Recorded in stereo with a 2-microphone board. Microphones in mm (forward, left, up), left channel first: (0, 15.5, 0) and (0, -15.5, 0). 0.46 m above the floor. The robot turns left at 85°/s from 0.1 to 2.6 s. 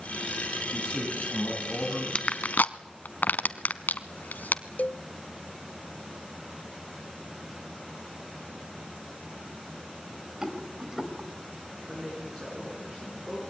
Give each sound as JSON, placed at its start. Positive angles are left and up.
{"t": 0.7, "sound": "a man speaking", "azimuth_deg": 150, "distance_m": 4.5}
{"t": 2.1, "sound": "crushing", "side_deg": 35, "distance_m": 1.0}
{"t": 4.8, "sound": "a cowbell", "side_deg": 55, "distance_m": 0.7}
{"t": 10.4, "sound": "a rattle", "side_deg": -15, "distance_m": 1.9}
{"t": 11.9, "sound": "a woman speaking", "side_deg": -20, "distance_m": 7.0}